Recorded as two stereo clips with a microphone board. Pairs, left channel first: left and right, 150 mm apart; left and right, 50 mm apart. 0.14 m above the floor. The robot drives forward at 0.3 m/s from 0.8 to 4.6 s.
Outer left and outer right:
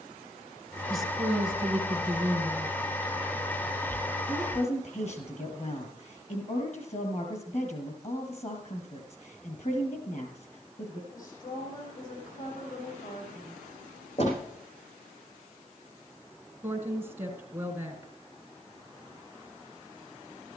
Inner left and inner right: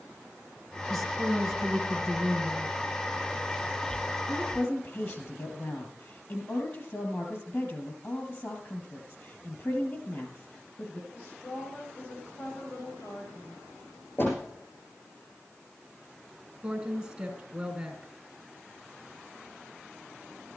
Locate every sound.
0.9 s a woman speaking: centre (ahead or behind), 2 m
4.3 s a woman speaking: 50° left (ahead or behind), 3 m
11.1 s a woman speaking: 65° left (ahead or behind), 8 m
14.2 s a door slam: 50° left (ahead or behind), 6.5 m
16.6 s a woman speaking: 15° right (ahead or behind), 1.8 m